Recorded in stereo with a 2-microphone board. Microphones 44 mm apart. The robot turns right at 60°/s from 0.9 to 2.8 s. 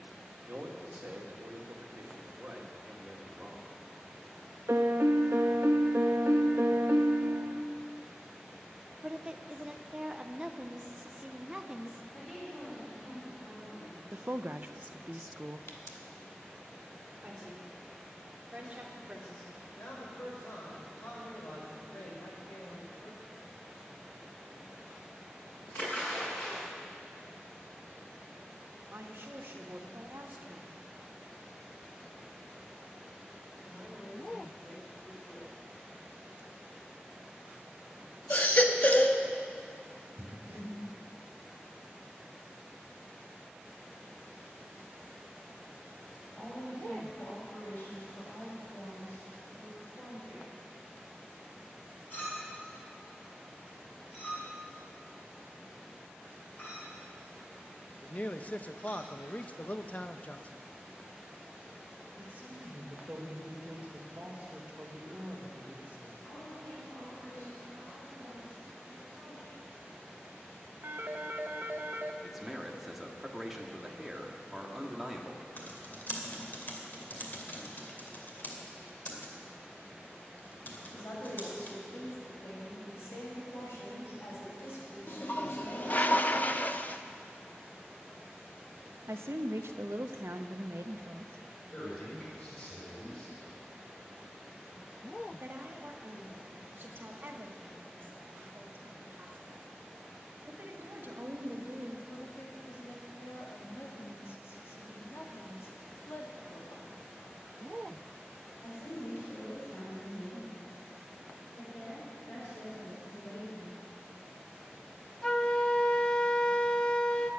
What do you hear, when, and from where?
0.5 s a man speaking: 125° right, 2 m; by 3.8 s 15° right, 2 m
4.7 s a piano: 65° right (ahead or behind), 0.9 m
9.0 s a woman speaking: 25° right (ahead or behind), 0.8 m
12.1 s a woman speaking: 25° left (ahead or behind), 3.5 m
14.1 s a woman speaking: 45° right (ahead or behind), 0.5 m
15.7 s a pop: 70° left (ahead or behind), 1.4 m
17.2 s a woman speaking: 30° right (ahead or behind), 2.5 m
19.8 s a man speaking: 65° left (ahead or behind), 4.5 m
25.8 s a splash: 40° left (ahead or behind), 7.5 m
28.9 s a woman speaking: 60° right (ahead or behind), 1.6 m
33.6 s a man speaking: 15° left (ahead or behind), 3.5 m
38.3 s a baby crying: 40° left (ahead or behind), 1.1 m
40.2 s breathing: 80° right, 2 m
46.4 s a woman speaking: 45° left (ahead or behind), 6.5 m
52.1 s a clink: 45° left (ahead or behind), 5 m
58.0 s a man speaking: 35° left (ahead or behind), 0.7 m
62.2 s a woman speaking: 35° right (ahead or behind), 3.5 m
66.2 s a woman speaking: 45° left (ahead or behind), 6.5 m
70.8 s a phone ringing: 55° right (ahead or behind), 1.0 m
72.2 s a man speaking: 5° right (ahead or behind), 1.7 m
75.6 s typing on a keyboard: 50° left (ahead or behind), 2.5 m
80.9 s a woman speaking: 70° left (ahead or behind), 5 m
85.1 s a toilet flushing: 40° left (ahead or behind), 0.6 m
89.1 s a woman speaking: 75° right (ahead or behind), 0.9 m
91.7 s a man speaking: 25° left (ahead or behind), 7 m
95.4 s a woman speaking: 50° right (ahead or behind), 1.8 m
102.1 s a woman speaking: 80° left, 2.5 m
108.6 s a woman speaking: 80° left, 5 m
115.2 s a flute: 20° left (ahead or behind), 0.6 m